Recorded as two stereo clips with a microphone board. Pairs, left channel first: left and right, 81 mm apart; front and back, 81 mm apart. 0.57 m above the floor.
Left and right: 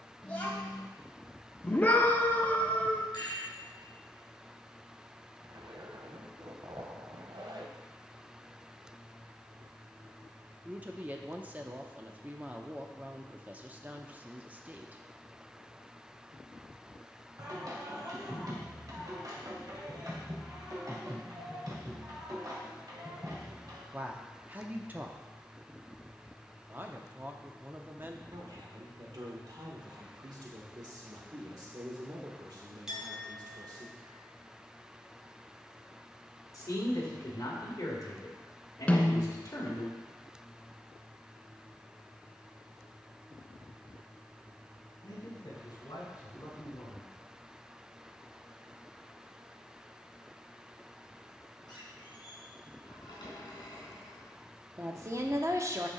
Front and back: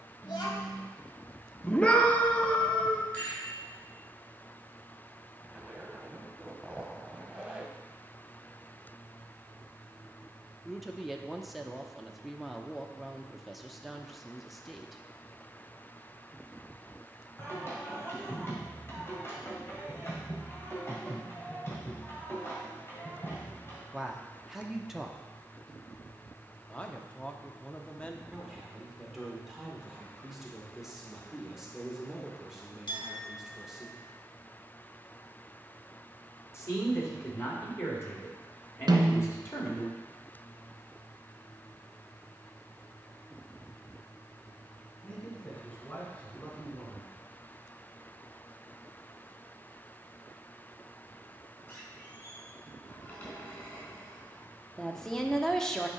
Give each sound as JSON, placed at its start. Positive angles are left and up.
{"t": 0.2, "sound": "a child speaking", "azimuth_deg": 20, "distance_m": 2.5}
{"t": 1.6, "sound": "a scream", "azimuth_deg": 55, "distance_m": 0.7}
{"t": 3.1, "sound": "a rattle", "azimuth_deg": 55, "distance_m": 3.5}
{"t": 5.4, "sound": "a zipper", "azimuth_deg": -100, "distance_m": 0.8}
{"t": 10.7, "sound": "a woman speaking", "azimuth_deg": -90, "distance_m": 0.6}
{"t": 17.4, "sound": "singing", "azimuth_deg": -55, "distance_m": 2.0}
{"t": 23.9, "sound": "a man speaking", "azimuth_deg": -100, "distance_m": 0.6}
{"t": 26.7, "sound": "a man speaking", "azimuth_deg": -60, "distance_m": 0.7}
{"t": 28.3, "sound": "a man speaking", "azimuth_deg": -95, "distance_m": 1.7}
{"t": 32.9, "sound": "a clink", "azimuth_deg": -5, "distance_m": 1.4}
{"t": 36.5, "sound": "a man speaking", "azimuth_deg": 50, "distance_m": 2.0}
{"t": 38.9, "sound": "a snare drum", "azimuth_deg": 165, "distance_m": 1.1}
{"t": 45.0, "sound": "a man speaking", "azimuth_deg": 65, "distance_m": 3.0}
{"t": 51.7, "sound": "a squeak", "azimuth_deg": 65, "distance_m": 3.0}
{"t": 54.8, "sound": "a woman speaking", "azimuth_deg": -75, "distance_m": 0.8}